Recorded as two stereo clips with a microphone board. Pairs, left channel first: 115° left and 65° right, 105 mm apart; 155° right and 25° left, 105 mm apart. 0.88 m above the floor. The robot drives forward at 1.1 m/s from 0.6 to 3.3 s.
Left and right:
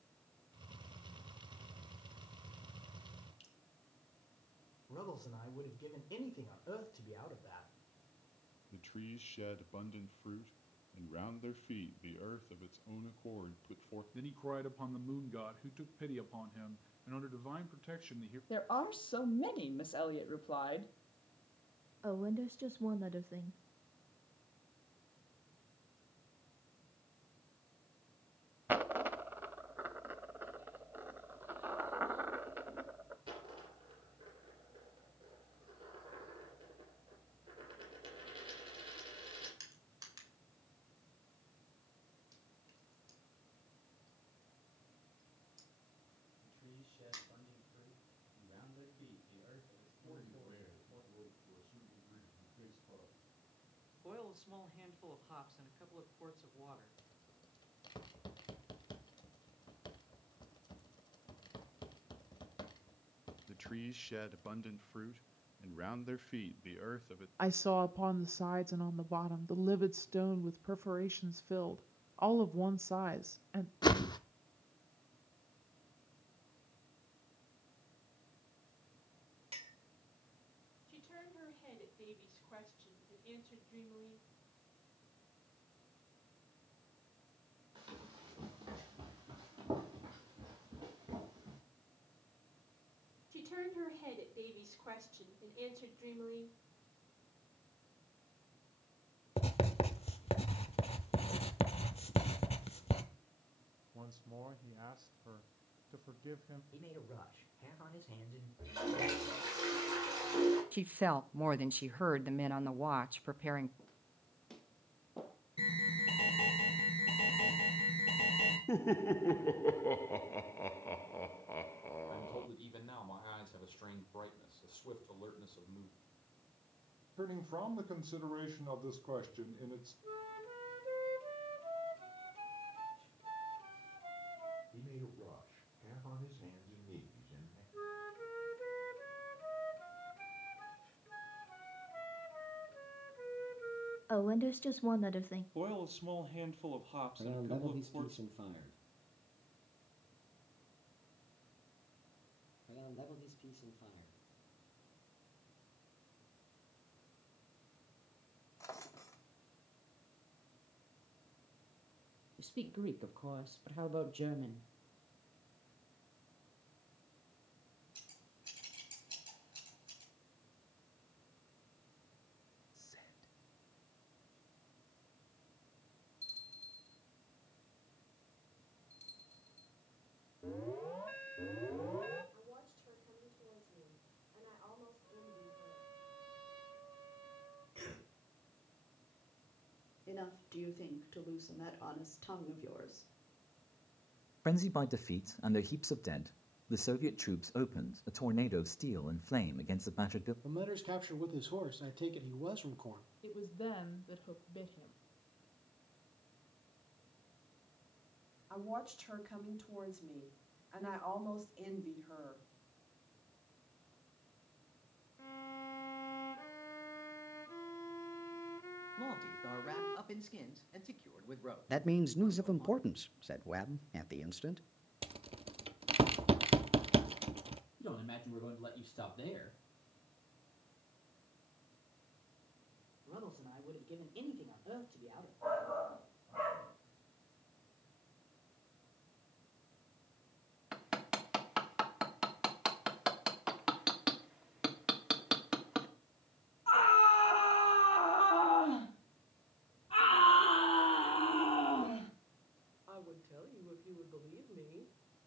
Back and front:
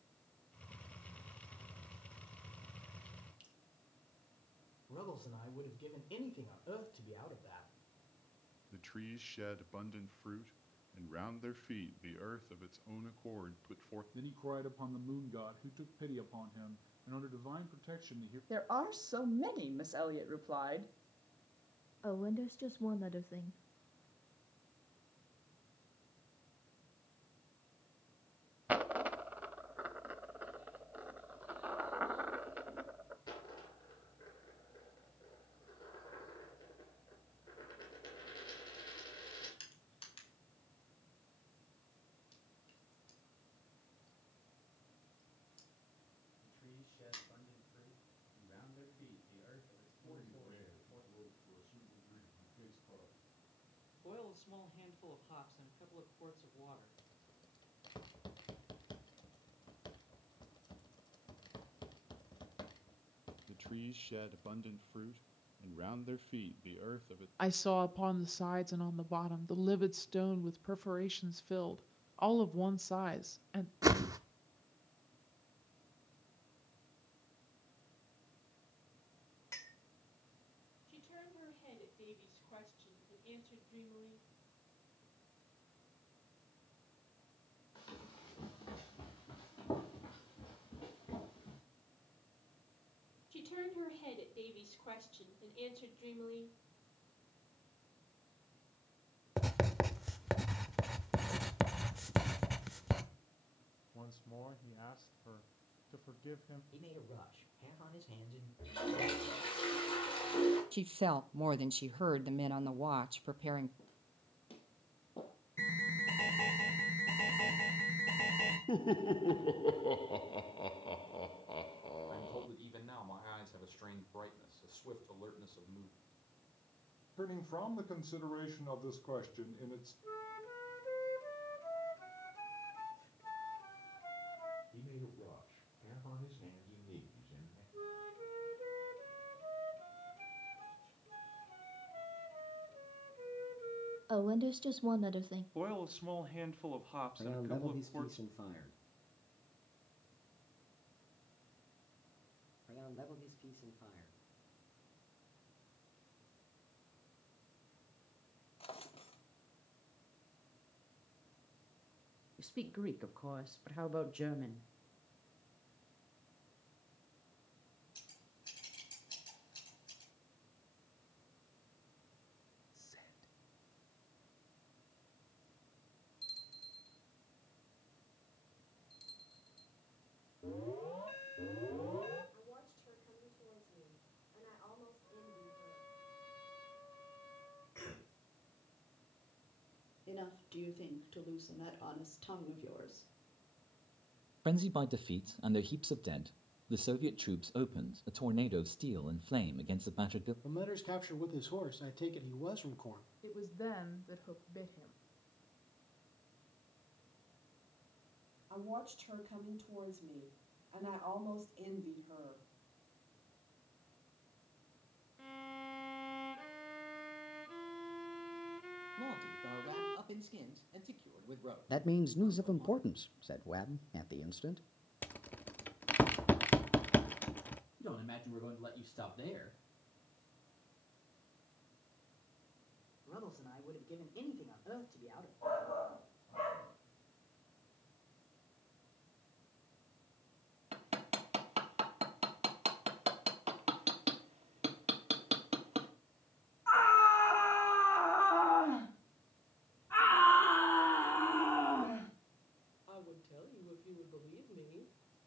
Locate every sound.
3.4 s dripping: 100° left, 1.8 m
4.9 s a man speaking: 165° left, 3 m
8.7 s a man speaking: 110° left, 0.9 m
14.1 s a man speaking: 10° left, 0.8 m
18.5 s a woman speaking: 75° left, 1.1 m
22.0 s a woman speaking: 110° right, 0.5 m
28.7 s a dropped coin: 30° right, 0.7 m
33.3 s a dropped coin: 110° right, 4.5 m
39.6 s crushing: 125° right, 3.5 m
46.4 s a man speaking: 100° right, 4 m
50.0 s a man speaking: 105° right, 5.5 m
54.0 s a man speaking: 150° right, 2.5 m
57.0 s a rattle: 160° left, 1.4 m
63.5 s a man speaking: 20° left, 0.6 m
67.4 s a woman speaking: 65° right, 0.5 m
73.8 s a whoosh: 75° left, 0.6 m
79.5 s a clink: 95° right, 1.8 m
80.9 s a woman speaking: 165° right, 3.5 m
87.8 s running footsteps: 110° right, 5.5 m; by 91.6 s 120° right, 3 m
93.3 s a woman speaking: 130° right, 3.5 m
99.4 s writing: 115° left, 0.9 m
103.9 s a man speaking: 115° right, 0.8 m
106.7 s a man speaking: 175° right, 3 m
108.6 s a toilet flushing: 120° right, 4 m
110.7 s a woman speaking: 5° left, 0.5 m
113.8 s footsteps: 170° right, 2 m; by 115.4 s 155° right, 1.2 m
115.6 s an alarm: 135° left, 3 m
118.7 s laughter: 175° left, 0.8 m
122.1 s a man speaking: 155° left, 3 m
127.2 s a man speaking: 110° right, 2.0 m
130.0 s a flute: 95° right, 1.5 m
134.7 s a man speaking: 135° right, 3 m
137.7 s a flute: 30° left, 2.5 m
144.1 s a woman speaking: 45° left, 0.8 m
145.6 s a man speaking: 55° right, 1.4 m
147.2 s a man speaking: 100° right, 1.2 m
152.7 s a man speaking: 130° left, 2 m
158.6 s a drawer: 175° left, 0.8 m
162.4 s a woman speaking: 55° right, 0.9 m
167.9 s scissors: 110° right, 8 m
172.7 s whispering: 155° left, 0.6 m
176.2 s a bell: 115° left, 4 m
180.4 s an alarm: 175° right, 2.5 m
182.3 s a woman speaking: 110° right, 4.5 m
185.0 s a trumpet: 115° right, 7 m
187.8 s a cough: 95° right, 3.5 m
190.1 s a woman speaking: straight behind, 3 m
194.4 s a man speaking: 50° left, 0.5 m
200.4 s a man speaking: 110° right, 1.3 m
203.2 s a woman speaking: 145° left, 1.1 m
208.5 s a woman speaking: 20° left, 2.5 m
215.2 s a violin: 105° left, 0.6 m
219.0 s a man speaking: 30° left, 1.8 m
221.7 s a man speaking: 155° right, 0.5 m
225.0 s a rattle: 85° right, 0.6 m
227.8 s a man speaking: 155° left, 2 m
233.1 s a man speaking: 100° right, 3 m
235.4 s a shout: 140° right, 5.5 m
240.7 s hammering: 15° left, 1.5 m
246.7 s a scream: 135° left, 2.5 m
252.9 s a woman speaking: 135° right, 2.5 m